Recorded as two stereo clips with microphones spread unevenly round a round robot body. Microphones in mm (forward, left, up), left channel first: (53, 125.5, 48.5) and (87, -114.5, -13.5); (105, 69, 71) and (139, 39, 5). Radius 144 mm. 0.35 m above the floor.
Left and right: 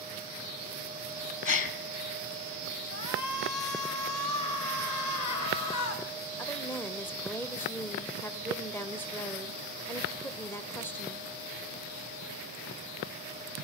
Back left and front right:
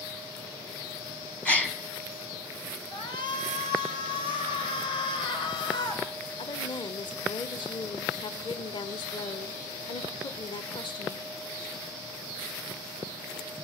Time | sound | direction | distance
1.4 | a gasp | 55° left | 3 m
2.9 | a shout | 130° left | 1.6 m
6.4 | a woman speaking | 165° right | 0.9 m